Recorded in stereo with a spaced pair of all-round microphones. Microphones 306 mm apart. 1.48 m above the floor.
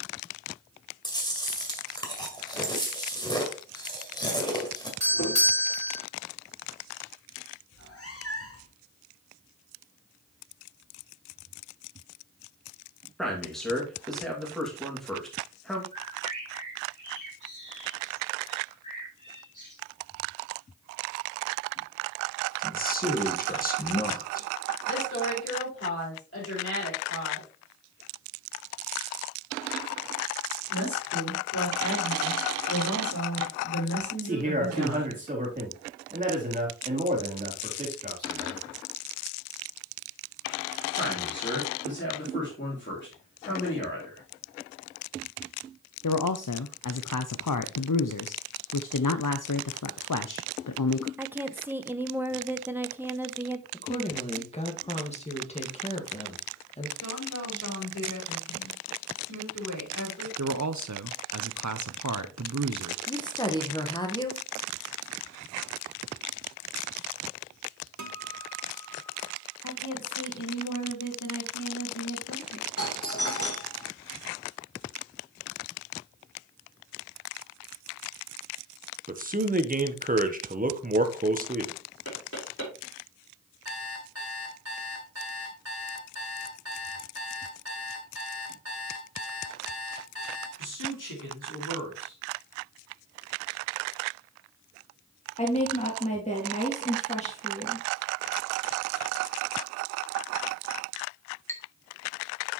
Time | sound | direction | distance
1.0 | chewing | 15° left (ahead or behind) | 1.7 m
5.0 | a doorbell | 55° left (ahead or behind) | 4.5 m
7.7 | a cat meowing | 45° left (ahead or behind) | 1.4 m
13.2 | a man speaking | centre (ahead or behind) | 2.5 m
15.9 | a bird | 75° left (ahead or behind) | 3 m
22.6 | a man speaking | 30° left (ahead or behind) | 1.5 m
24.9 | a woman speaking | 40° left (ahead or behind) | 4 m
30.7 | a woman speaking | 65° left (ahead or behind) | 4.5 m
34.2 | a man speaking | 25° right (ahead or behind) | 3.5 m
41.0 | a man speaking | 35° left (ahead or behind) | 3 m
46.0 | a man speaking | 80° left | 0.5 m
51.2 | a woman speaking | 5° right (ahead or behind) | 0.9 m
53.7 | a woman speaking | 20° left (ahead or behind) | 1.9 m
57.0 | a woman speaking | 70° left (ahead or behind) | 4.5 m
60.4 | a man speaking | 65° right (ahead or behind) | 0.8 m
63.1 | a woman speaking | 15° left (ahead or behind) | 1.4 m
68.0 | a guitar | 65° right (ahead or behind) | 0.9 m
69.6 | a woman speaking | 70° left (ahead or behind) | 1.7 m
72.8 | a doorbell | 50° left (ahead or behind) | 2 m
79.1 | a man speaking | 25° right (ahead or behind) | 1.0 m
82.0 | knocking | 45° left (ahead or behind) | 4 m
83.7 | an alarm clock | 50° right (ahead or behind) | 2.5 m
90.6 | a man speaking | 85° left | 3.5 m
95.4 | a woman speaking | 20° left (ahead or behind) | 2.5 m
101.5 | a clink | 10° left (ahead or behind) | 1.0 m